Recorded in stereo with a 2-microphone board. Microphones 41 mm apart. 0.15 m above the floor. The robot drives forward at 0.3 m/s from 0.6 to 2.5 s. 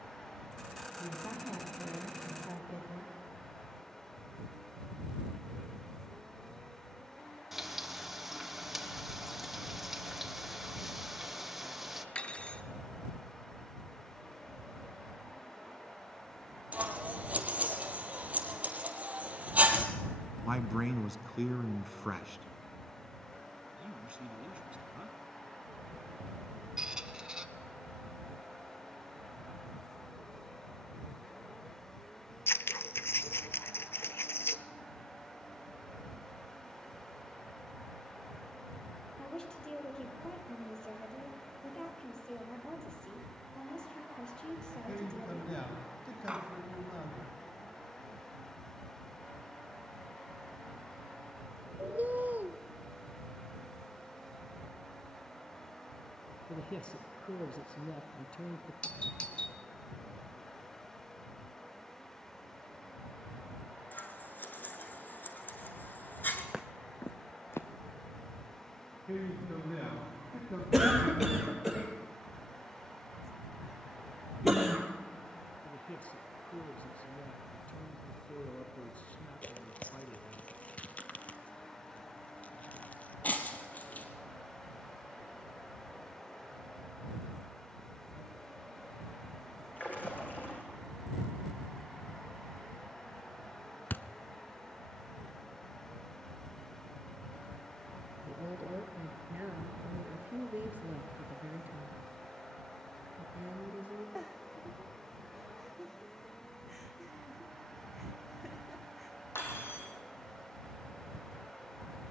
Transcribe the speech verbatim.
người khác làm thế chúng ta quên mất. My brain was clear and refreshed. You received interest, huh? I wish to deal with you quietly, Mister Headley, without concealment or deceit. I must request you so to deal with me. To comfort your mother. With a hiss, it curls its neck and turns the... Here you go now. With a hiss, it curls its neck and turns the coil upwards, snapping the spider head. The old oak had now only a few leaves left at the very top.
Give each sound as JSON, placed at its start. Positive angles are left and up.
{"t": 1.0, "sound": "a woman speaking", "side_deg": 25, "distance_m": 6.5}
{"t": 7.5, "sound": "frying", "side_deg": -5, "distance_m": 1.4}
{"t": 12.2, "sound": "cutlery clinking", "side_deg": 25, "distance_m": 1.3}
{"t": 16.7, "sound": "scissors", "side_deg": -35, "distance_m": 2.0}
{"t": 20.4, "sound": "a man speaking", "side_deg": 0, "distance_m": 1.1}
{"t": 23.8, "sound": "a man speaking", "side_deg": -30, "distance_m": 1.4}
{"t": 26.8, "sound": "a squeak", "side_deg": -15, "distance_m": 1.0}
{"t": 32.5, "sound": "scissors", "side_deg": 80, "distance_m": 0.6}
{"t": 39.2, "sound": "a woman speaking", "side_deg": 15, "distance_m": 4.5}
{"t": 44.9, "sound": "a man speaking", "side_deg": 25, "distance_m": 5.5}
{"t": 46.3, "sound": "a gunshot", "side_deg": -20, "distance_m": 1.4}
{"t": 51.8, "sound": "a bird", "side_deg": -45, "distance_m": 0.8}
{"t": 56.5, "sound": "a man speaking", "side_deg": 25, "distance_m": 1.3}
{"t": 58.8, "sound": "a doorbell", "side_deg": 30, "distance_m": 1.6}
{"t": 63.9, "sound": "scissors", "side_deg": 50, "distance_m": 2.5}
{"t": 66.5, "sound": "footsteps", "side_deg": -15, "distance_m": 0.6}
{"t": 69.1, "sound": "a man speaking", "side_deg": 15, "distance_m": 10.0}
{"t": 70.7, "sound": "a cough", "side_deg": -5, "distance_m": 4.5}
{"t": 75.6, "sound": "a man speaking", "side_deg": 35, "distance_m": 1.4}
{"t": 79.4, "sound": "tearing paper", "side_deg": 35, "distance_m": 1.1}
{"t": 83.2, "sound": "breaking glass", "side_deg": 40, "distance_m": 2.5}
{"t": 89.8, "sound": "a splash", "side_deg": 50, "distance_m": 5.5}
{"t": 93.9, "sound": "a thud", "side_deg": 50, "distance_m": 0.5}
{"t": 98.2, "sound": "a woman speaking", "side_deg": -45, "distance_m": 2.5}
{"t": 104.2, "sound": "a giggle", "side_deg": 0, "distance_m": 1.3}
{"t": 109.3, "sound": "cutlery clinking", "side_deg": 70, "distance_m": 4.5}